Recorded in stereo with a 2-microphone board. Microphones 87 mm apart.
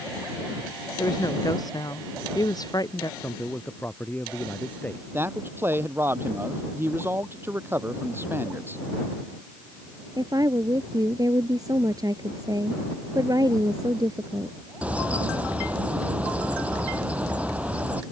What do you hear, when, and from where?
1.0 s a woman speaking: 45° left (ahead or behind)
3.2 s a man speaking: 20° left (ahead or behind)
5.1 s a man speaking: 25° right (ahead or behind)
10.2 s a woman speaking: 45° right (ahead or behind)
14.8 s a bird: 15° right (ahead or behind)